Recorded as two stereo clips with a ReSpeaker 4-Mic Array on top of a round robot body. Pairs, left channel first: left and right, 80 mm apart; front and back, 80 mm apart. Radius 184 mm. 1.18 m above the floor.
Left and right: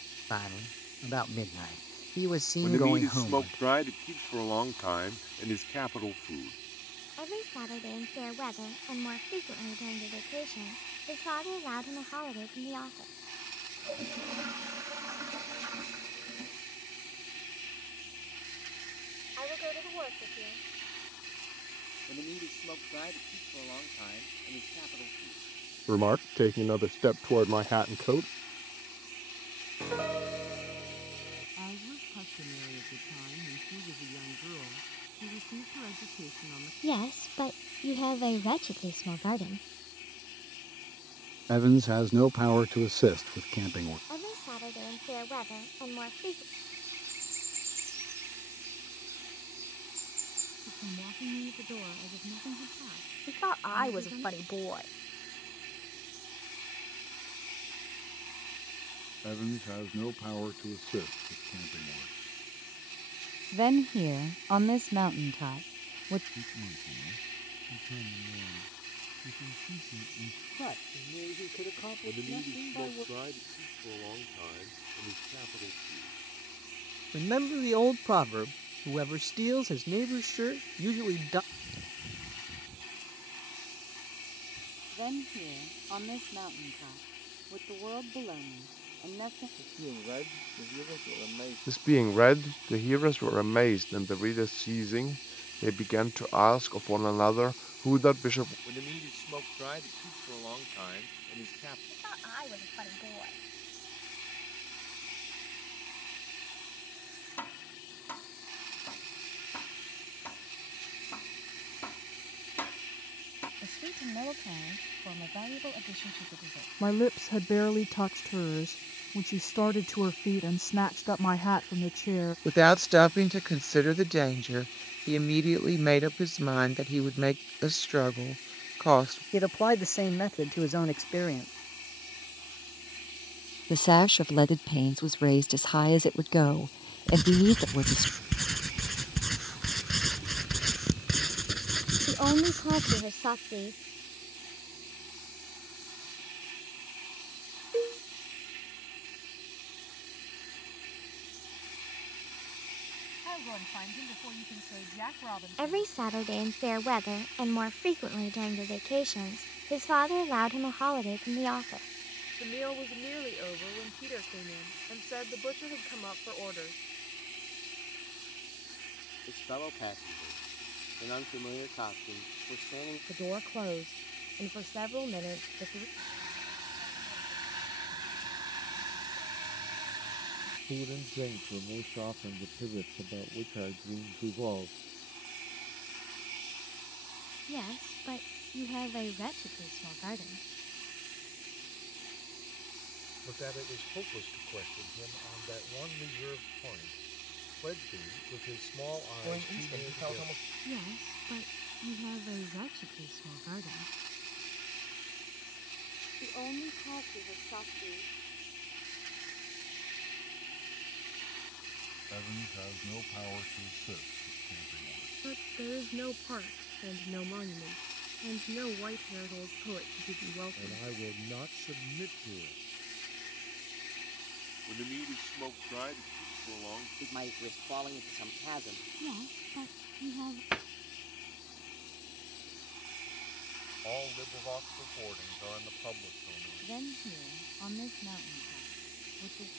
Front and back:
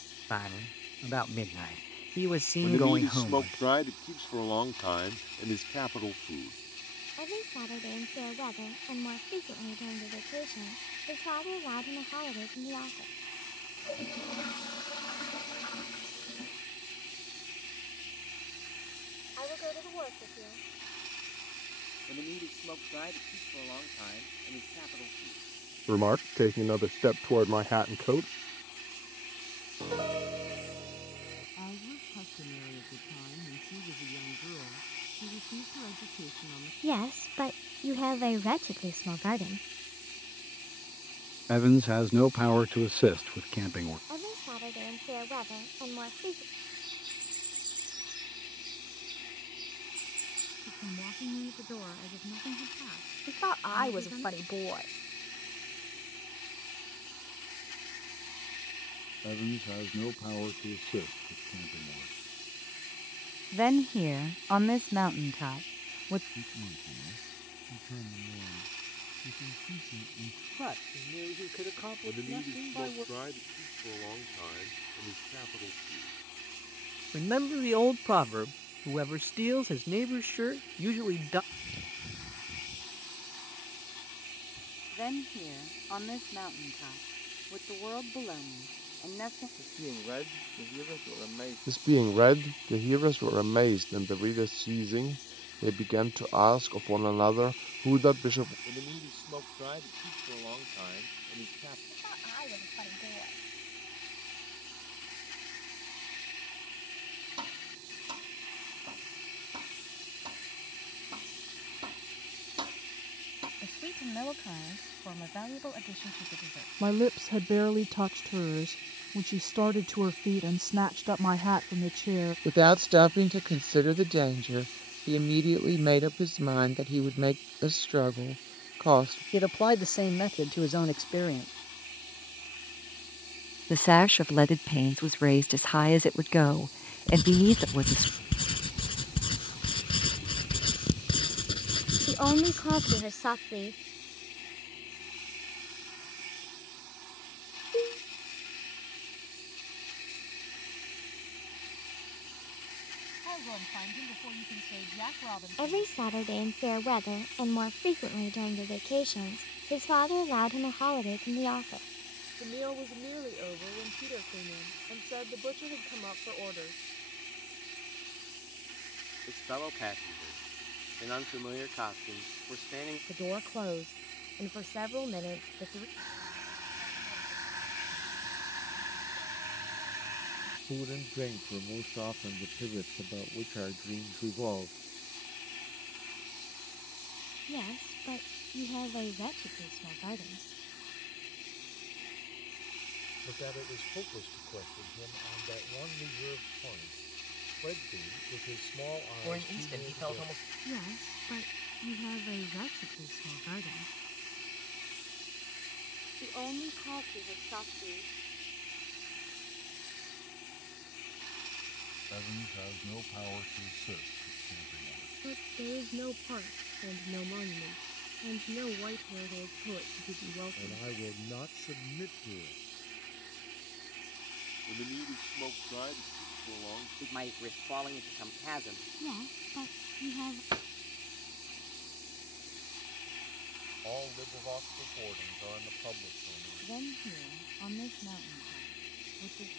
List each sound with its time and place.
0.3 s a man speaking: 55° left
2.6 s a man speaking: 30° left
7.2 s a woman speaking: 10° left
13.8 s a toilet flushing: 40° right
19.4 s a woman speaking: 35° right
22.1 s a man speaking: 50° left
25.9 s a man speaking: 130° right
29.8 s a piano: 160° right
31.6 s a woman speaking: 30° right
36.8 s a woman speaking: 115° left
41.5 s a man speaking: 110° right
44.1 s a woman speaking: 140° left
46.5 s a bird: 150° right
50.7 s a woman speaking: 70° right
53.3 s a woman speaking: 35° left
59.2 s a man speaking: 10° left
63.5 s a woman speaking: 105° right
66.3 s a man speaking: 45° right
70.5 s a man speaking: 105° left
72.0 s a man speaking: 80° right
77.1 s a man speaking: 120° right
81.5 s chewing: 100° right
84.9 s a woman speaking: 70° right
89.6 s a man speaking: 90° right
91.7 s a man speaking: 165° left
98.7 s a man speaking: 175° left
101.9 s a woman speaking: 5° right
107.4 s tapping: 155° left
113.6 s a woman speaking: 75° right
116.8 s a woman speaking: 140° left
122.5 s a woman speaking: straight behind
129.3 s a man speaking: 30° left
133.7 s a woman speaking: 70° left
137.1 s writing: straight ahead
142.1 s a woman speaking: 85° right
147.7 s a cowbell: 20° right
153.2 s a woman speaking: 30° left
155.6 s a woman speaking: 10° right
162.4 s a woman speaking: 165° left
169.3 s a man speaking: 100° left
173.1 s a woman speaking: 125° right
176.0 s crushing: 130° right
180.7 s a man speaking: 90° right
187.5 s a woman speaking: 10° left
193.2 s a man speaking: 10° left
199.2 s a man speaking: 95° right
200.7 s a woman speaking: 60° right
206.2 s a woman speaking: 95° left
212.1 s a man speaking: 40° left
215.2 s a woman speaking: 160° right
220.6 s a man speaking: 45° right
224.7 s a man speaking: 5° left
227.0 s a man speaking: 110° right
229.0 s a woman speaking: 90° right
230.5 s a cupboard door: 170° right
233.8 s a man speaking: 170° left
236.6 s a woman speaking: 20° left